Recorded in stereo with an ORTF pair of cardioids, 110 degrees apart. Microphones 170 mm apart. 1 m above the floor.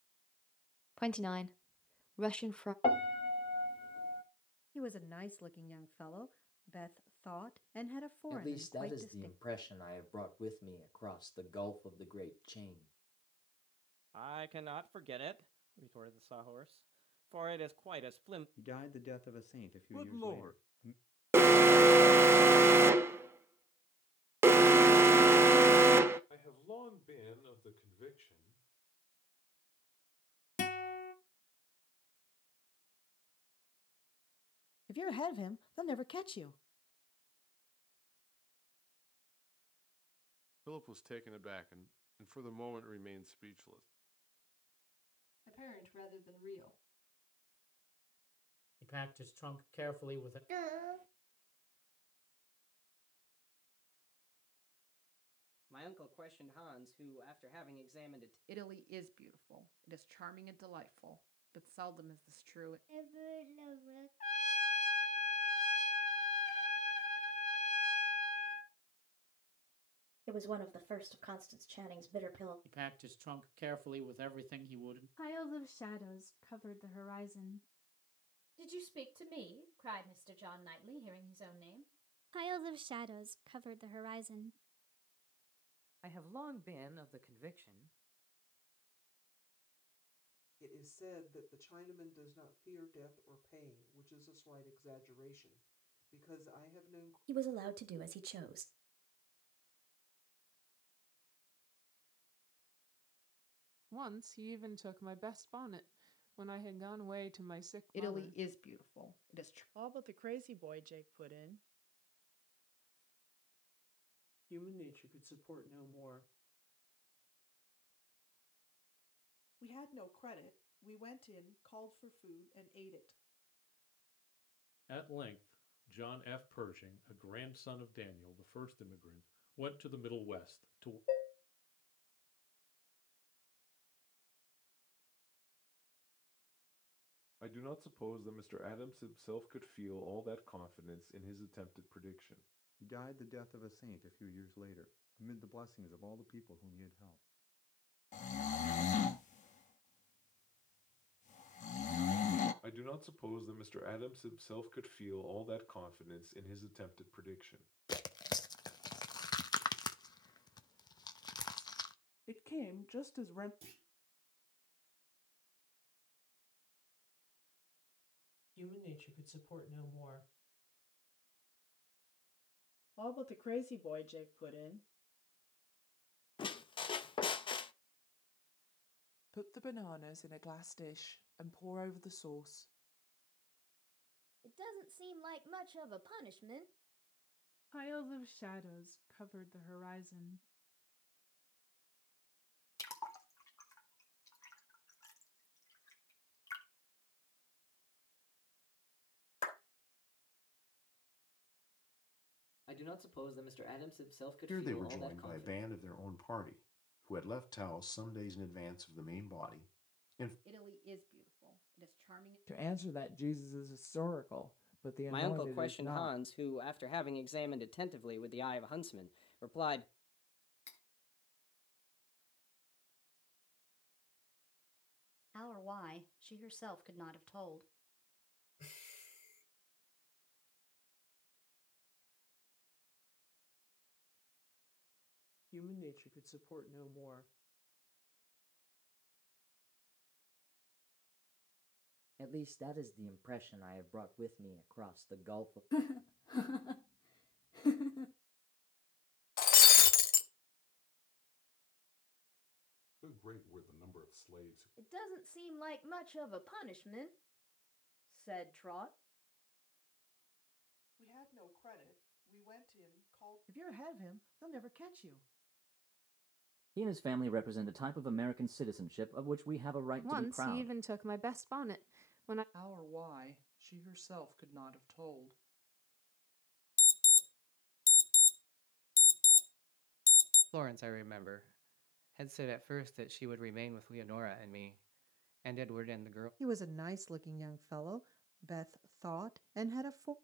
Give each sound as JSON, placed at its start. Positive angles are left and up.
{"t": 1.0, "sound": "a woman speaking", "azimuth_deg": 5, "distance_m": 0.7}
{"t": 2.8, "sound": "a piano", "azimuth_deg": 35, "distance_m": 1.6}
{"t": 4.8, "sound": "a woman speaking", "azimuth_deg": 10, "distance_m": 0.9}
{"t": 8.3, "sound": "a man speaking", "azimuth_deg": 25, "distance_m": 2.0}
{"t": 14.1, "sound": "a man speaking", "azimuth_deg": -35, "distance_m": 0.6}
{"t": 18.6, "sound": "a man speaking", "azimuth_deg": 45, "distance_m": 1.1}
{"t": 19.9, "sound": "a man speaking", "azimuth_deg": 15, "distance_m": 0.6}
{"t": 21.3, "sound": "an alarm", "azimuth_deg": -15, "distance_m": 0.7}
{"t": 26.3, "sound": "a man speaking", "azimuth_deg": 40, "distance_m": 3.0}
{"t": 30.6, "sound": "a guitar", "azimuth_deg": 50, "distance_m": 1.0}
{"t": 34.9, "sound": "a man speaking", "azimuth_deg": 30, "distance_m": 0.6}
{"t": 40.7, "sound": "a man speaking", "azimuth_deg": -5, "distance_m": 0.7}
{"t": 45.5, "sound": "a woman speaking", "azimuth_deg": 45, "distance_m": 3.0}
{"t": 48.8, "sound": "a man speaking", "azimuth_deg": 15, "distance_m": 2.5}
{"t": 50.5, "sound": "a child speaking", "azimuth_deg": -55, "distance_m": 0.8}
{"t": 55.7, "sound": "a man speaking", "azimuth_deg": 0, "distance_m": 1.3}
{"t": 58.5, "sound": "a woman speaking", "azimuth_deg": -70, "distance_m": 1.0}
{"t": 62.9, "sound": "singing", "azimuth_deg": -45, "distance_m": 1.1}
{"t": 64.2, "sound": "a trumpet", "azimuth_deg": 45, "distance_m": 3.0}
{"t": 70.3, "sound": "a woman speaking", "azimuth_deg": -40, "distance_m": 1.8}
{"t": 72.7, "sound": "a man speaking", "azimuth_deg": -65, "distance_m": 1.2}
{"t": 75.2, "sound": "a woman speaking", "azimuth_deg": 20, "distance_m": 1.0}
{"t": 78.6, "sound": "a woman speaking", "azimuth_deg": -30, "distance_m": 2.0}
{"t": 82.3, "sound": "a woman speaking", "azimuth_deg": -30, "distance_m": 0.5}
{"t": 86.0, "sound": "a man speaking", "azimuth_deg": -15, "distance_m": 1.0}
{"t": 90.6, "sound": "a woman speaking", "azimuth_deg": 20, "distance_m": 2.5}
{"t": 97.3, "sound": "a woman speaking", "azimuth_deg": -70, "distance_m": 1.4}
{"t": 103.9, "sound": "a woman speaking", "azimuth_deg": -25, "distance_m": 0.7}
{"t": 107.9, "sound": "a woman speaking", "azimuth_deg": 45, "distance_m": 1.1}
{"t": 109.8, "sound": "a woman speaking", "azimuth_deg": -55, "distance_m": 0.7}
{"t": 114.5, "sound": "a woman speaking", "azimuth_deg": 15, "distance_m": 2.0}
{"t": 119.6, "sound": "a woman speaking", "azimuth_deg": 35, "distance_m": 1.6}
{"t": 124.9, "sound": "a man speaking", "azimuth_deg": 65, "distance_m": 1.2}
{"t": 131.1, "sound": "dishes clattering", "azimuth_deg": 55, "distance_m": 1.1}
{"t": 137.4, "sound": "a man speaking", "azimuth_deg": 0, "distance_m": 0.9}
{"t": 142.8, "sound": "a man speaking", "azimuth_deg": 20, "distance_m": 1.0}
{"t": 148.1, "sound": "snoring", "azimuth_deg": 45, "distance_m": 1.0}
{"t": 152.6, "sound": "a man speaking", "azimuth_deg": 5, "distance_m": 1.7}
{"t": 157.9, "sound": "tearing paper", "azimuth_deg": 25, "distance_m": 0.7}
{"t": 162.3, "sound": "a woman speaking", "azimuth_deg": 15, "distance_m": 1.4}
{"t": 163.6, "sound": "a clunk", "azimuth_deg": -35, "distance_m": 1.6}
{"t": 168.6, "sound": "a woman speaking", "azimuth_deg": 40, "distance_m": 3.0}
{"t": 173.0, "sound": "a woman speaking", "azimuth_deg": 40, "distance_m": 1.5}
{"t": 176.4, "sound": "a squeak", "azimuth_deg": 30, "distance_m": 0.6}
{"t": 179.3, "sound": "a woman speaking", "azimuth_deg": 20, "distance_m": 0.8}
{"t": 184.4, "sound": "a woman speaking", "azimuth_deg": -30, "distance_m": 0.9}
{"t": 187.7, "sound": "a woman speaking", "azimuth_deg": 10, "distance_m": 0.6}
{"t": 192.8, "sound": "a splash", "azimuth_deg": 20, "distance_m": 1.8}
{"t": 199.4, "sound": "a clap", "azimuth_deg": 45, "distance_m": 3.0}
{"t": 202.7, "sound": "a man speaking", "azimuth_deg": 35, "distance_m": 3.0}
{"t": 204.5, "sound": "a man speaking", "azimuth_deg": 25, "distance_m": 1.8}
{"t": 210.4, "sound": "a woman speaking", "azimuth_deg": -35, "distance_m": 1.4}
{"t": 212.5, "sound": "a woman speaking", "azimuth_deg": 15, "distance_m": 0.6}
{"t": 215.1, "sound": "a man speaking", "azimuth_deg": 35, "distance_m": 0.7}
{"t": 220.7, "sound": "cutlery clinking", "azimuth_deg": 40, "distance_m": 1.1}
{"t": 225.3, "sound": "a woman speaking", "azimuth_deg": 5, "distance_m": 1.6}
{"t": 228.6, "sound": "breathing", "azimuth_deg": 45, "distance_m": 3.0}
{"t": 235.5, "sound": "a woman speaking", "azimuth_deg": 20, "distance_m": 1.1}
{"t": 242.2, "sound": "a man speaking", "azimuth_deg": -15, "distance_m": 0.9}
{"t": 245.7, "sound": "laughter", "azimuth_deg": 25, "distance_m": 0.9}
{"t": 249.4, "sound": "breaking glass", "azimuth_deg": 60, "distance_m": 0.8}
{"t": 253.0, "sound": "a man speaking", "azimuth_deg": 50, "distance_m": 3.0}
{"t": 254.8, "sound": "a woman speaking", "azimuth_deg": 5, "distance_m": 1.3}
{"t": 261.0, "sound": "a woman speaking", "azimuth_deg": 35, "distance_m": 3.0}
{"t": 263.5, "sound": "a man speaking", "azimuth_deg": -10, "distance_m": 1.1}
{"t": 266.8, "sound": "a man speaking", "azimuth_deg": -20, "distance_m": 0.6}
{"t": 270.0, "sound": "a woman speaking", "azimuth_deg": -15, "distance_m": 0.7}
{"t": 272.5, "sound": "a woman speaking", "azimuth_deg": -20, "distance_m": 1.4}
{"t": 276.8, "sound": "an alarm", "azimuth_deg": 45, "distance_m": 0.9}
{"t": 280.5, "sound": "a man speaking", "azimuth_deg": -65, "distance_m": 0.6}
{"t": 286.4, "sound": "a woman speaking", "azimuth_deg": -20, "distance_m": 0.7}